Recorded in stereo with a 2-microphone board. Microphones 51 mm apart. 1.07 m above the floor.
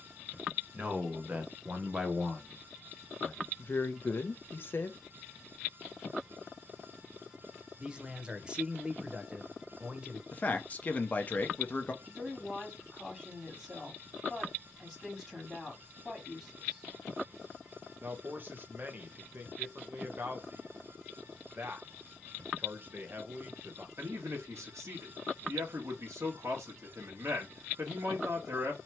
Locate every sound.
0.7 s a man speaking: 25° right (ahead or behind), 1.4 m; by 3.4 s centre (ahead or behind), 2.0 m
3.6 s a woman speaking: 40° left (ahead or behind), 0.7 m
7.8 s a man speaking: 20° right (ahead or behind), 0.8 m
10.3 s a man speaking: 30° left (ahead or behind), 0.8 m
12.0 s a woman speaking: 5° right (ahead or behind), 1.7 m
18.0 s a man speaking: 40° right (ahead or behind), 1.0 m
24.0 s a man speaking: 60° right (ahead or behind), 1.2 m